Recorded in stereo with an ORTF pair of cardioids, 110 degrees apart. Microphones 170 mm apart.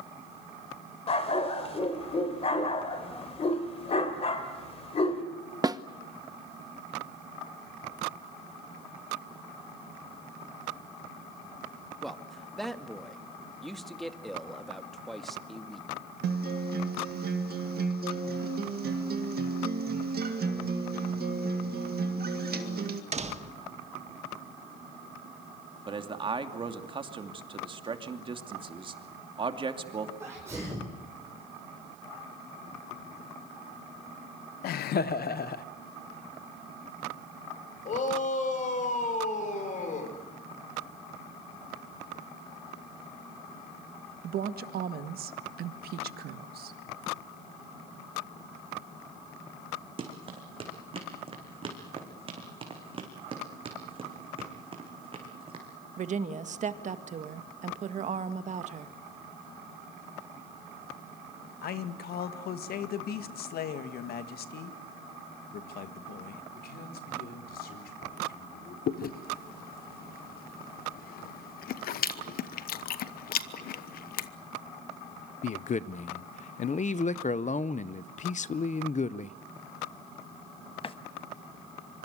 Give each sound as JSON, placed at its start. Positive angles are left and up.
{"t": 1.1, "sound": "a dog barking", "azimuth_deg": 40, "distance_m": 2.5}
{"t": 5.6, "sound": "a snare drum", "azimuth_deg": -25, "distance_m": 0.9}
{"t": 12.0, "sound": "a man speaking", "azimuth_deg": 0, "distance_m": 1.9}
{"t": 16.2, "sound": "a guitar", "azimuth_deg": -70, "distance_m": 2.0}
{"t": 23.1, "sound": "a door slam", "azimuth_deg": -40, "distance_m": 1.5}
{"t": 25.9, "sound": "a man speaking", "azimuth_deg": -30, "distance_m": 2.5}
{"t": 30.2, "sound": "a sneeze", "azimuth_deg": -15, "distance_m": 5.5}
{"t": 34.6, "sound": "laughter", "azimuth_deg": 65, "distance_m": 0.7}
{"t": 37.9, "sound": "a shout", "azimuth_deg": 50, "distance_m": 6.5}
{"t": 44.2, "sound": "a woman speaking", "azimuth_deg": -65, "distance_m": 1.7}
{"t": 50.0, "sound": "running footsteps", "azimuth_deg": -35, "distance_m": 4.5}
{"t": 56.0, "sound": "a woman speaking", "azimuth_deg": -45, "distance_m": 1.8}
{"t": 61.6, "sound": "a man speaking", "azimuth_deg": 65, "distance_m": 2.0}
{"t": 66.5, "sound": "a man speaking", "azimuth_deg": 65, "distance_m": 5.0}
{"t": 68.9, "sound": "chewing", "azimuth_deg": 65, "distance_m": 1.1}
{"t": 75.4, "sound": "a man speaking", "azimuth_deg": 45, "distance_m": 0.6}
{"t": 80.8, "sound": "a running tap", "azimuth_deg": 35, "distance_m": 1.2}